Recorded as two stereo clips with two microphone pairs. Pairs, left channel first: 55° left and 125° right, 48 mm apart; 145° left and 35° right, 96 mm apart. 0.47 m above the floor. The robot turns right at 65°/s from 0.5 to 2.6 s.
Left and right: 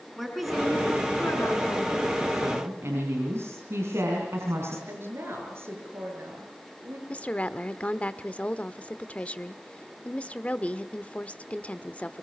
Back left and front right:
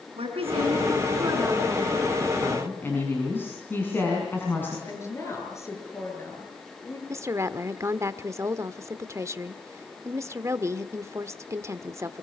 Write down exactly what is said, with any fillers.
What we see Any news? He said as much. And now, said Cornell. Mister Rattler had gone back to his old office at the Treasury, and Mister Roby had been forced to content himself with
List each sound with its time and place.
0.2 s a woman speaking: 35° right, 5.5 m; by 1.9 s 60° left, 5.5 m
2.4 s a woman speaking: 160° right, 6 m; by 4.8 s 150° right, 6 m
4.9 s a woman speaking: 155° right, 8 m
7.1 s a woman speaking: 10° left, 1.1 m